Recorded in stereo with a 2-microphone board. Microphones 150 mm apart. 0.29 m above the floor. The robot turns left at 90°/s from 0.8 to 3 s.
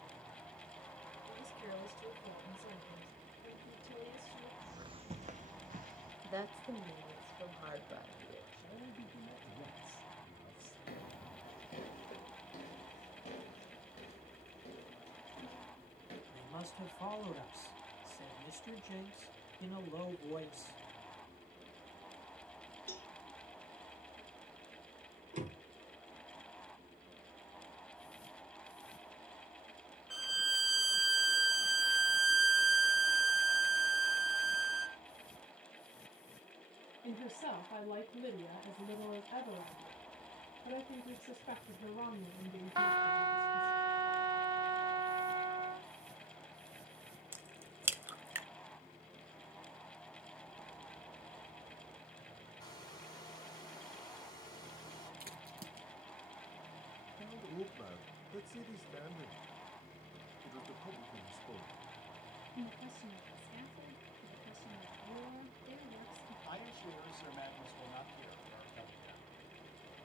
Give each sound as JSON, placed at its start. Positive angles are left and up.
{"t": 1.3, "sound": "a woman speaking", "azimuth_deg": -160, "distance_m": 5.0}
{"t": 4.6, "sound": "footsteps", "side_deg": -15, "distance_m": 0.6}
{"t": 6.2, "sound": "a woman speaking", "side_deg": -20, "distance_m": 1.3}
{"t": 8.5, "sound": "a man speaking", "side_deg": 35, "distance_m": 7.0}
{"t": 10.9, "sound": "footsteps", "side_deg": 70, "distance_m": 1.2}
{"t": 16.3, "sound": "a man speaking", "side_deg": 20, "distance_m": 1.7}
{"t": 22.9, "sound": "a cowbell", "side_deg": 15, "distance_m": 0.6}
{"t": 25.3, "sound": "a door slam", "side_deg": -50, "distance_m": 1.9}
{"t": 30.1, "sound": "a violin", "side_deg": 0, "distance_m": 0.5}
{"t": 37.0, "sound": "a woman speaking", "side_deg": 50, "distance_m": 1.9}
{"t": 42.8, "sound": "a trumpet", "side_deg": -25, "distance_m": 0.8}
{"t": 47.3, "sound": "a crack", "side_deg": -15, "distance_m": 0.7}
{"t": 52.6, "sound": "a hair dryer", "side_deg": 25, "distance_m": 2.0}
{"t": 55.2, "sound": "a crack", "side_deg": -65, "distance_m": 1.8}
{"t": 57.2, "sound": "a man speaking", "side_deg": 0, "distance_m": 0.9}
{"t": 62.5, "sound": "a woman speaking", "side_deg": -50, "distance_m": 1.7}
{"t": 66.5, "sound": "a man speaking", "side_deg": 30, "distance_m": 1.7}